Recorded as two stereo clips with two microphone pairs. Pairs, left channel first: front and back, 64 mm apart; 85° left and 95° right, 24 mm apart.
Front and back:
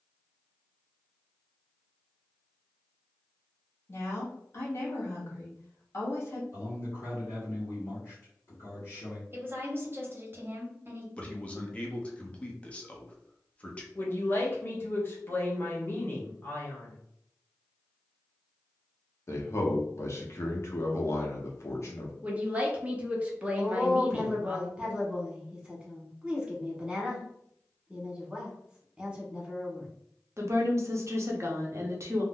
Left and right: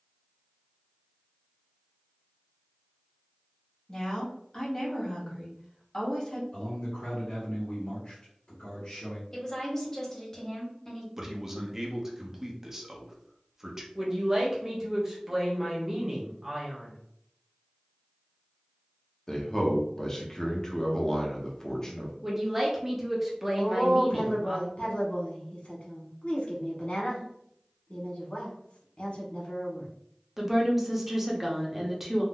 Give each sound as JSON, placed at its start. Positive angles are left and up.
{"t": 3.9, "sound": "a woman speaking", "azimuth_deg": 35, "distance_m": 1.7}
{"t": 6.5, "sound": "a man speaking", "azimuth_deg": 35, "distance_m": 1.9}
{"t": 9.3, "sound": "a woman speaking", "azimuth_deg": 145, "distance_m": 0.9}
{"t": 11.2, "sound": "a man speaking", "azimuth_deg": -40, "distance_m": 0.6}
{"t": 13.9, "sound": "a man speaking", "azimuth_deg": -30, "distance_m": 1.0}
{"t": 19.3, "sound": "a man speaking", "azimuth_deg": 25, "distance_m": 0.8}
{"t": 22.2, "sound": "a man speaking", "azimuth_deg": -150, "distance_m": 0.7}
{"t": 23.6, "sound": "a woman speaking", "azimuth_deg": 100, "distance_m": 1.2}
{"t": 30.4, "sound": "a woman speaking", "azimuth_deg": -165, "distance_m": 0.7}